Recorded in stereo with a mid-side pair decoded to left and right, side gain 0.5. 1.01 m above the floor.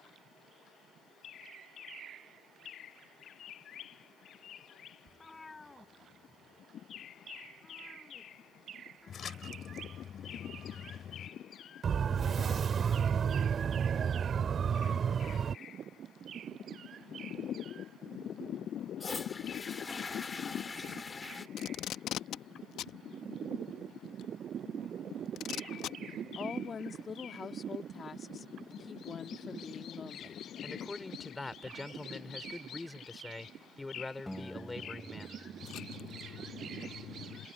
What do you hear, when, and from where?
5.1 s a cat meowing: 20° left; by 9.6 s 15° left
9.1 s a splash: 45° left
11.8 s a siren: 45° right
19.0 s a toilet flushing: 25° left
21.6 s tape being pulled: 60° left
26.4 s a woman speaking: 35° left
30.6 s a man speaking: 15° left
34.3 s a guitar: 5° left
35.6 s a splash: 65° left